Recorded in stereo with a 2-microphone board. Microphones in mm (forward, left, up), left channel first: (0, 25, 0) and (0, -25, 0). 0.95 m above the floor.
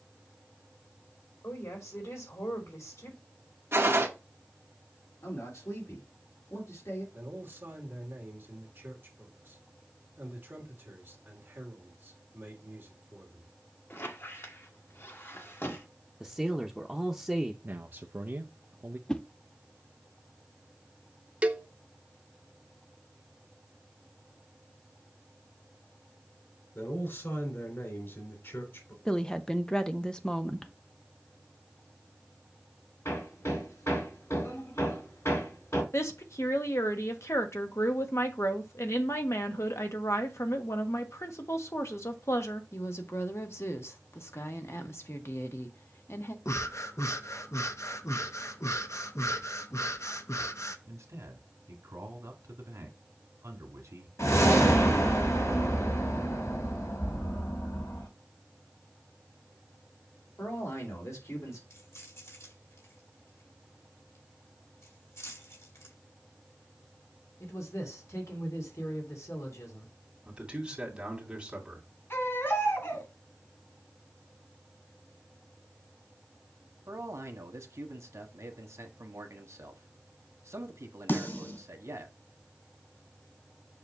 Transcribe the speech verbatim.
Oh, yes, it is horribly stupid. I'm not sleepy. Want to stay? And all signed their names in the church books, and the trumpeters and heralds made music for them. The sailors were all saved now, Sophronia. Only... Then all signed their names in the church book. Billy had been dreading this moment. This peculiarity of character grew with my growth, and in my manhood I derived from it one of my principal sources of pleasure. He was a brother of Zeus, the sky and atmosphere deity, and had... Instead, he crawled up to the bank, under which he... For all I know, this Cuban's... It was this, taken with his theory of the syllogism. But the two sat down to their supper. For all I know, this Cuban stuff may have been sent from Morgan himself. Some of the people in Mariposa said, yeah,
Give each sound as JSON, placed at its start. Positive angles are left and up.
{"t": 1.4, "sound": "a woman speaking", "side_deg": 75, "distance_m": 4.5}
{"t": 3.7, "sound": "a gunshot", "side_deg": -55, "distance_m": 1.6}
{"t": 5.2, "sound": "a man speaking", "side_deg": 75, "distance_m": 2.5}
{"t": 7.1, "sound": "a man speaking", "side_deg": -50, "distance_m": 2.0}
{"t": 13.9, "sound": "a squeak", "side_deg": 55, "distance_m": 1.3}
{"t": 16.2, "sound": "a man speaking", "side_deg": 0, "distance_m": 0.7}
{"t": 17.6, "sound": "a man speaking", "side_deg": -45, "distance_m": 0.6}
{"t": 19.1, "sound": "a whoosh", "side_deg": 15, "distance_m": 0.5}
{"t": 21.4, "sound": "a cowbell", "side_deg": -25, "distance_m": 0.6}
{"t": 26.8, "sound": "a man speaking", "side_deg": 50, "distance_m": 3.5}
{"t": 29.1, "sound": "a woman speaking", "side_deg": 15, "distance_m": 0.7}
{"t": 33.0, "sound": "hammering", "side_deg": 70, "distance_m": 4.0}
{"t": 35.9, "sound": "a woman speaking", "side_deg": 70, "distance_m": 1.2}
{"t": 42.7, "sound": "a woman speaking", "side_deg": 60, "distance_m": 1.2}
{"t": 46.5, "sound": "breathing", "side_deg": 75, "distance_m": 0.7}
{"t": 50.9, "sound": "a man speaking", "side_deg": -75, "distance_m": 2.0}
{"t": 54.2, "sound": "a whoosh", "side_deg": 80, "distance_m": 2.5}
{"t": 60.4, "sound": "a man speaking", "side_deg": 75, "distance_m": 3.0}
{"t": 61.7, "sound": "keys jangling", "side_deg": 65, "distance_m": 2.5}
{"t": 67.4, "sound": "a man speaking", "side_deg": 75, "distance_m": 2.5}
{"t": 70.2, "sound": "a man speaking", "side_deg": -20, "distance_m": 2.5}
{"t": 72.1, "sound": "a baby crying", "side_deg": 50, "distance_m": 3.5}
{"t": 76.9, "sound": "a man speaking", "side_deg": -75, "distance_m": 1.4}
{"t": 81.1, "sound": "a snare drum", "side_deg": 45, "distance_m": 2.5}